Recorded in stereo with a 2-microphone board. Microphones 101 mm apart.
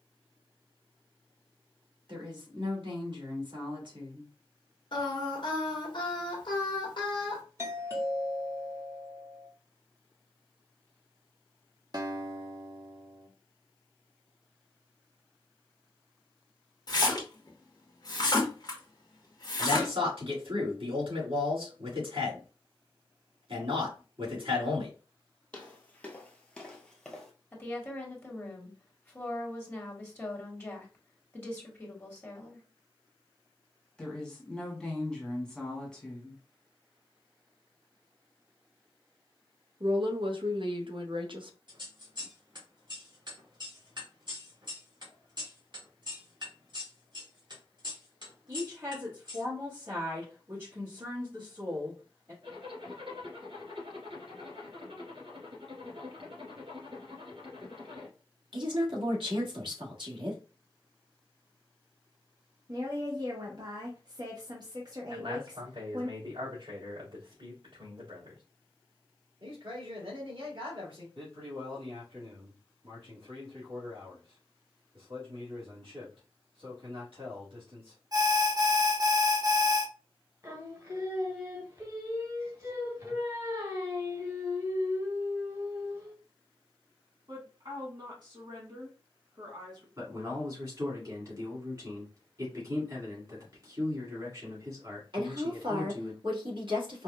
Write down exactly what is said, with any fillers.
There is no danger in solitude. Uh, uh, uh, uh, uh. That sought to get through the ultimate walls with its head, and not with its head only. At the other end of the room, Flora was now bestowed on Jack, the disreputable sailor. There is no danger in solitude. Roland was relieved when Rachel... Each has its formal side, which concerns the soul. And it is not the Lord Chancellor's fault, Judith. Nearly a year went by, save some six or eight and weeks. And last Pompey when... is made the arbitrator of the dispute between the brothers. He's crazier than any egg I've ever seen. Did pretty well in the afternoon, marching three and three quarter hours. The sledge meter is unshipped, so cannot tell distance. I'm gonna be surprised you. But I'll not surrender. Her eyes were... But when all was restored again to the old routine, it became evident that the peculiar direction of his art... And how far would he be justified?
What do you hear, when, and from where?
2.1 s a woman speaking: 55° right (ahead or behind), 1.9 m
4.9 s singing: 55° left (ahead or behind), 1.3 m
7.6 s a doorbell: 30° right (ahead or behind), 1.1 m
11.9 s a guitar: 45° right (ahead or behind), 0.5 m
16.9 s a splash: 45° left (ahead or behind), 1.1 m
19.6 s a man speaking: 70° right (ahead or behind), 2 m
25.5 s footsteps: 15° left (ahead or behind), 1.2 m; by 27.3 s 5° left (ahead or behind), 1.2 m
27.5 s a woman speaking: 25° left (ahead or behind), 1.2 m
34.0 s a woman speaking: 5° left (ahead or behind), 1.2 m
39.8 s a woman speaking: 60° right (ahead or behind), 0.7 m
41.7 s scissors: 55° right (ahead or behind), 1.6 m
48.5 s a woman speaking: 45° right (ahead or behind), 1.9 m
52.4 s a zipper: 70° right (ahead or behind), 2 m
58.5 s a woman speaking: 60° right (ahead or behind), 1.5 m
62.7 s a woman speaking: 50° right (ahead or behind), 0.7 m
65.1 s a man speaking: 65° right (ahead or behind), 2.5 m
69.4 s a man speaking: 60° right (ahead or behind), 2.5 m
71.2 s a man speaking: 70° right (ahead or behind), 1.7 m
78.1 s an alarm: 40° right (ahead or behind), 1.1 m
80.4 s singing: 35° right (ahead or behind), 1.5 m
87.3 s a woman speaking: 50° right (ahead or behind), 1.4 m
90.0 s a man speaking: 45° right (ahead or behind), 2.5 m
95.1 s a woman speaking: 60° right (ahead or behind), 1.6 m